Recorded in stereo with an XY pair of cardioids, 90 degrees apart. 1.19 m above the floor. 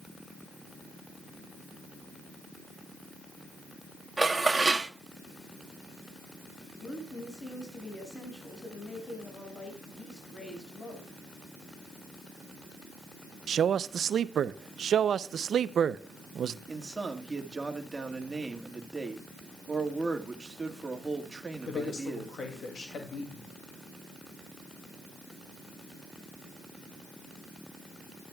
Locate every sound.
4.2 s dishes clattering: 20° right, 1.2 m
6.8 s a woman speaking: 35° left, 6.5 m
13.5 s a man speaking: 60° right, 0.6 m
16.7 s a man speaking: 25° right, 1.8 m
21.7 s a woman speaking: 60° left, 2.5 m